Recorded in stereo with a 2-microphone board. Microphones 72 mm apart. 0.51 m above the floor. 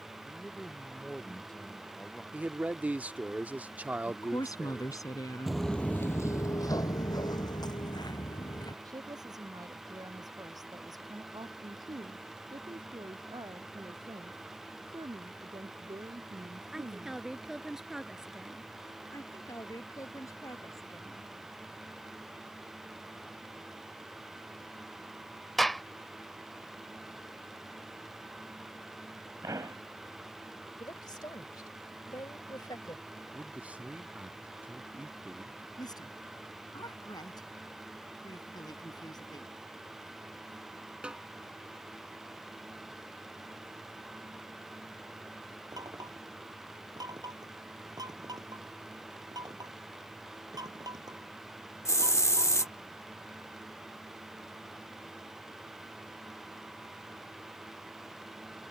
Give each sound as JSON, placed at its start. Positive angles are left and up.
{"t": 0.2, "sound": "a man speaking", "side_deg": 5}
{"t": 2.3, "sound": "a man speaking", "side_deg": -20}
{"t": 4.1, "sound": "a woman speaking", "side_deg": 55}
{"t": 5.5, "sound": "footsteps", "side_deg": -5}
{"t": 8.8, "sound": "a woman speaking", "side_deg": -60}
{"t": 11.3, "sound": "a woman speaking", "side_deg": -80}
{"t": 16.7, "sound": "a woman speaking", "side_deg": -5}
{"t": 19.1, "sound": "a woman speaking", "side_deg": 50}
{"t": 25.6, "sound": "a gunshot", "side_deg": 0}
{"t": 29.4, "sound": "a pop", "side_deg": -50}
{"t": 30.8, "sound": "a woman speaking", "side_deg": 70}
{"t": 33.3, "sound": "a man speaking", "side_deg": -20}
{"t": 35.8, "sound": "a woman speaking", "side_deg": 65}
{"t": 41.0, "sound": "a snare drum", "side_deg": -15}
{"t": 45.7, "sound": "knocking", "side_deg": -60}
{"t": 51.9, "sound": "a hiss", "side_deg": 40}